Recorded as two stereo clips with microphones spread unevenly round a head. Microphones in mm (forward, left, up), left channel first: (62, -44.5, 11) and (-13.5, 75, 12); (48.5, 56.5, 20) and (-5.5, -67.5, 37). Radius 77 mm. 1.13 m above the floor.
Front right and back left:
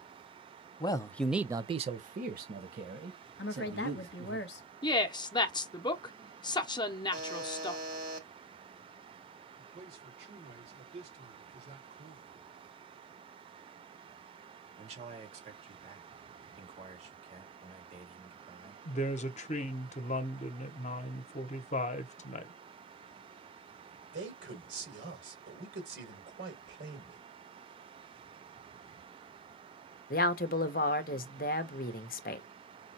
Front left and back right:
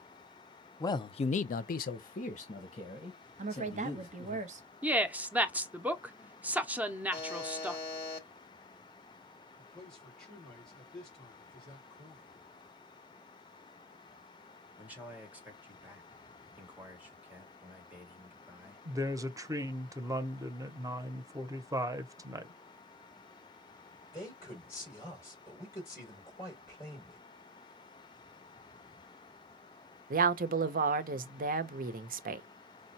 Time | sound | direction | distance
0.8 | a man speaking | straight ahead | 0.7 m
3.4 | a woman speaking | 75° right | 0.9 m
4.8 | a woman speaking | 30° right | 0.7 m
7.1 | a buzzer | 140° left | 3.5 m
9.6 | a man speaking | 150° left | 2.0 m
14.8 | a man speaking | 165° left | 1.5 m
18.9 | a woman speaking | 50° right | 0.8 m
24.1 | a man speaking | 140° left | 3 m
30.1 | a woman speaking | 90° right | 0.7 m